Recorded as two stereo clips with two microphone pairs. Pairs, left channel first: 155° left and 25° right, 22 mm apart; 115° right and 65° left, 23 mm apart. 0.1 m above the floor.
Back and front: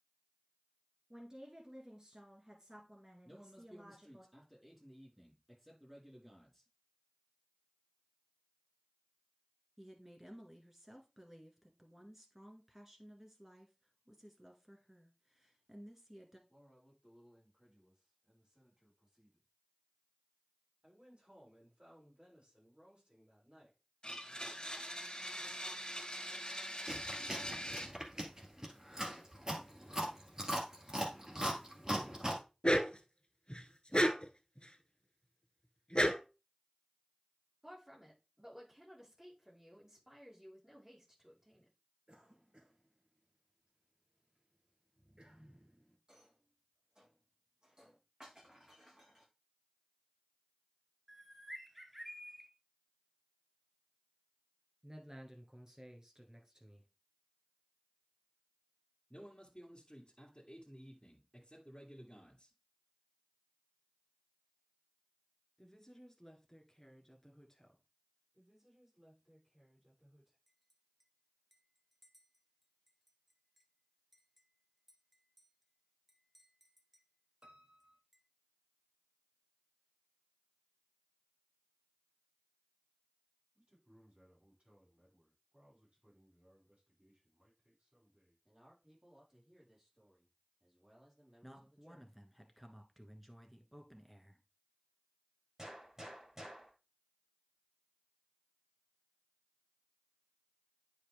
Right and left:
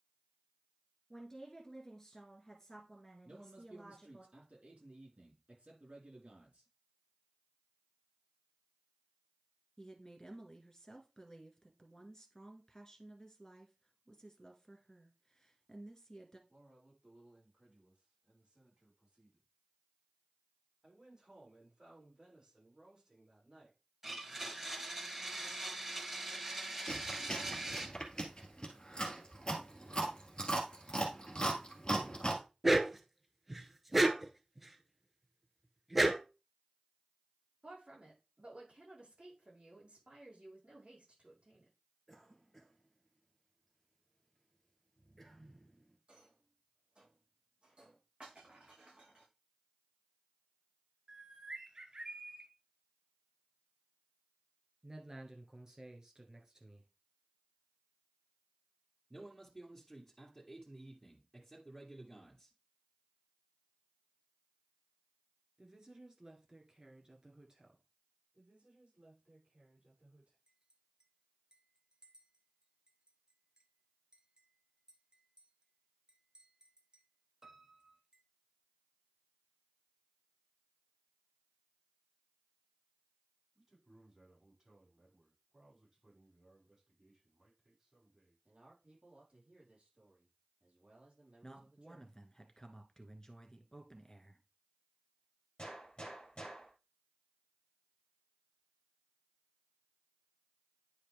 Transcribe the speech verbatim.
When David Livingstone had supplemented no his theological... No one must be on the streets after eight in the evening, except the regular guards. He had made Emily herself believe that the one strong passion of his life was his love for her, and this he had done. Laura looked a little incredulous, and the senator proceeded. I went home and found venison roasting that night. Far from it, but what cannot escape from you inspires you with no haste to obtain it. Ned Land and Conseil stood next to me. No one must be on the streets after eight in the evening, except the regular guards. The visitors left their carriage at the hotel. The visitors left their carriage at the hotel. We took rooms at a hotel in Medworth. Quarles explaining that our investigation might take some days. And our people ought to hear this story, as well as the members Not of the one church. Of them had come up to enjoy the open air.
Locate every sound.
1.1 s a woman speaking: 60° right, 1.8 m
3.2 s a man speaking: 60° left, 4.5 m
9.8 s a woman speaking: 80° right, 1.5 m
16.5 s a man speaking: 25° left, 7 m
20.8 s a man speaking: 10° left, 6 m
24.0 s a blender: 130° left, 2 m
26.9 s chewing: 70° right, 2.0 m
32.6 s a dog barking: 150° left, 0.8 m
37.6 s a woman speaking: 40° left, 5 m
42.1 s a cough: 35° right, 2 m
46.1 s a rattle: 25° left, 4.5 m
48.2 s breaking glass: 25° left, 5 m
51.1 s a bird: 55° left, 1.1 m
54.8 s a man speaking: 15° left, 1.4 m
59.1 s a man speaking: 175° left, 1.9 m
65.6 s a woman speaking: 100° left, 1.8 m
68.3 s a woman speaking: 40° left, 6.5 m
70.5 s a clink: 55° left, 1.2 m
77.4 s a piano: 5° right, 1.1 m
83.5 s a man speaking: 5° left, 5.5 m
88.5 s a man speaking: 40° left, 4 m
91.4 s a man speaking: 105° right, 1.2 m
95.6 s a gunshot: 85° right, 2.5 m